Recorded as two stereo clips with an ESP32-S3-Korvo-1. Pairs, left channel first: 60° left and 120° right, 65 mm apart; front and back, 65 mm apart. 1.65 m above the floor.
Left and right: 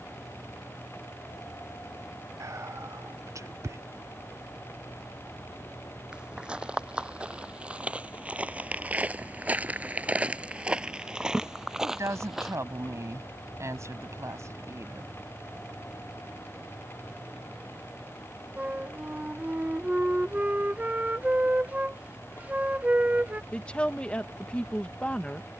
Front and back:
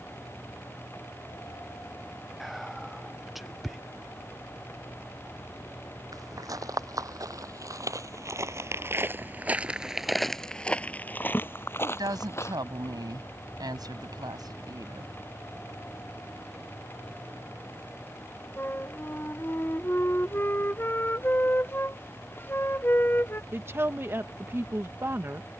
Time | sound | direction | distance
2.4 | whispering | 90° right | ?
6.1 | footsteps | 165° left | ?
11.8 | a woman speaking | 165° right | ?
18.6 | a flute | 55° right | ?
23.5 | a woman speaking | 130° left | ?